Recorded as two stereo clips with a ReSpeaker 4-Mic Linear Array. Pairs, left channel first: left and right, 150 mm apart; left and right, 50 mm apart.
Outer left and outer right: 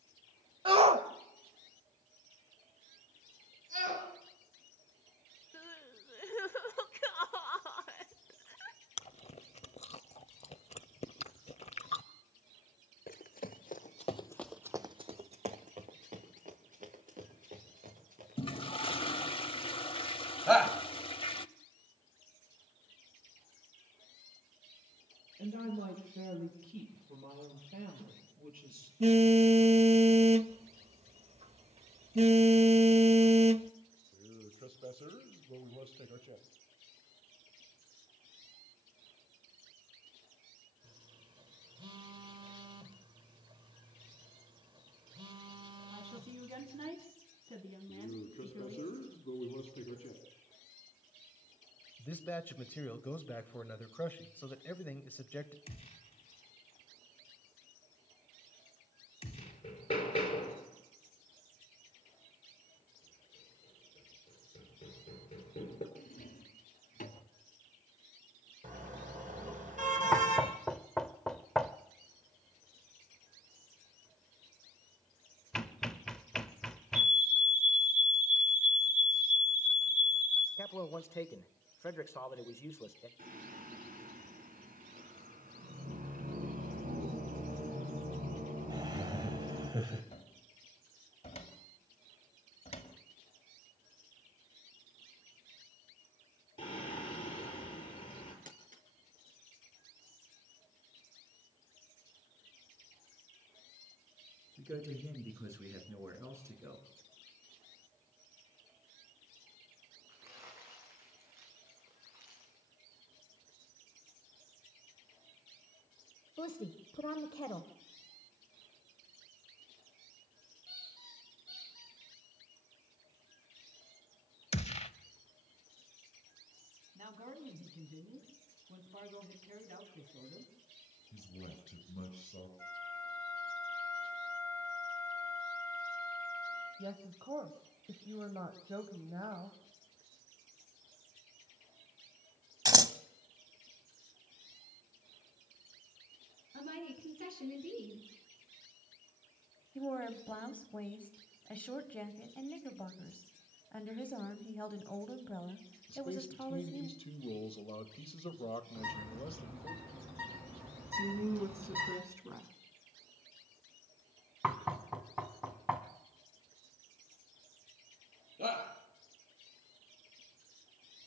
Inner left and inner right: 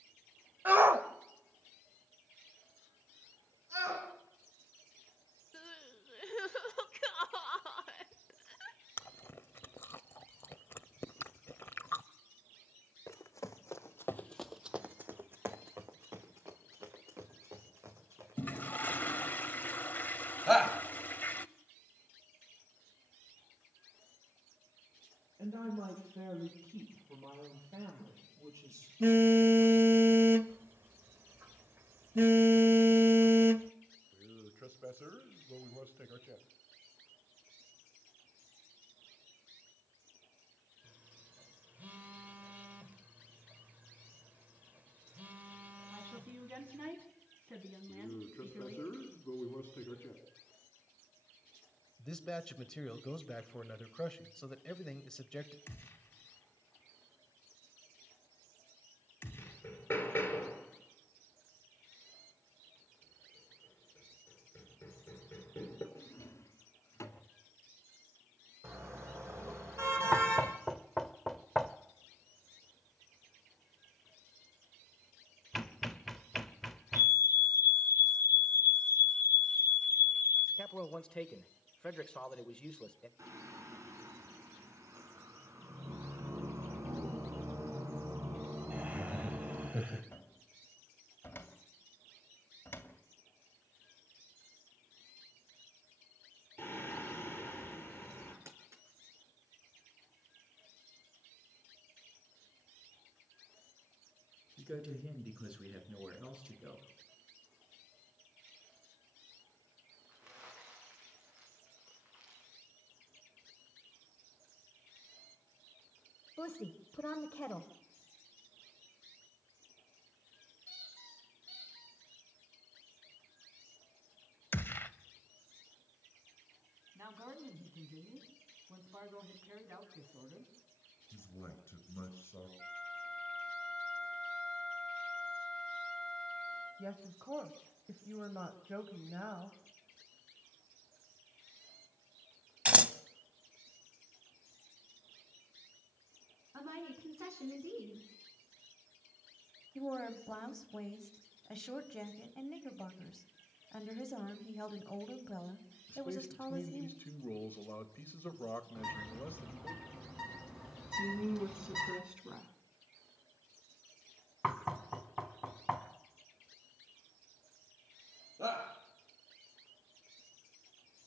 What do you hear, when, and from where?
0.7 s a shout: 35° right (ahead or behind), 1.3 m; by 4.0 s 60° right (ahead or behind), 4.5 m
5.5 s crying: 15° left (ahead or behind), 0.6 m
9.0 s chewing: 45° left (ahead or behind), 0.6 m
13.1 s running footsteps: 80° left, 1.6 m; by 19.4 s 65° right (ahead or behind), 6 m
18.4 s a toilet flushing: 40° left (ahead or behind), 0.6 m
20.5 s a shout: 5° right (ahead or behind), 3 m
25.4 s a woman speaking: 75° right (ahead or behind), 9.5 m
29.0 s a phone buzzing: 45° right (ahead or behind), 0.6 m
34.1 s a man speaking: 40° right (ahead or behind), 1.7 m
40.8 s a phone buzzing: 30° right (ahead or behind), 1.0 m
45.9 s a woman speaking: 40° right (ahead or behind), 2.5 m
47.9 s a man speaking: 45° left (ahead or behind), 2.5 m
52.0 s a man speaking: 15° left (ahead or behind), 1.4 m
55.7 s a gunshot: 40° left (ahead or behind), 3 m
59.4 s hammering: 40° left (ahead or behind), 4.5 m
66.0 s a drawer: 65° left (ahead or behind), 1.8 m
68.6 s a car horn: 60° right (ahead or behind), 7 m
70.1 s knocking: 5° left (ahead or behind), 0.9 m
76.9 s a fire alarm: 55° right (ahead or behind), 9.5 m
80.6 s a man speaking: 20° left (ahead or behind), 1.0 m
83.2 s singing: 75° right (ahead or behind), 3 m
88.7 s laughter: 30° right (ahead or behind), 2 m
90.1 s a cupboard door: 45° left (ahead or behind), 2.5 m
96.6 s singing: 35° left (ahead or behind), 5.5 m
98.5 s crumpling: 65° right (ahead or behind), 4 m
104.6 s a man speaking: 20° right (ahead or behind), 4 m
110.1 s crumpling: 15° right (ahead or behind), 8.5 m
116.4 s a woman speaking: 30° left (ahead or behind), 1.3 m
120.7 s a squeak: 25° left (ahead or behind), 9.5 m
124.5 s a gunshot: 45° left (ahead or behind), 0.8 m
127.0 s a man speaking: 60° right (ahead or behind), 3.5 m
131.1 s a man speaking: 45° left (ahead or behind), 4 m
132.6 s a flute: 10° left (ahead or behind), 1.9 m
136.8 s a woman speaking: 30° right (ahead or behind), 1.5 m
142.7 s scissors: 25° right (ahead or behind), 0.6 m
146.5 s a woman speaking: 75° right (ahead or behind), 4.5 m
149.8 s a woman speaking: 10° left (ahead or behind), 2.5 m
155.9 s a man speaking: 40° left (ahead or behind), 1.7 m
158.8 s a bird: 10° right (ahead or behind), 6.5 m
160.9 s a woman speaking: 20° right (ahead or behind), 3.5 m
164.4 s knocking: 5° right (ahead or behind), 2 m
168.4 s a shout: 75° right (ahead or behind), 10 m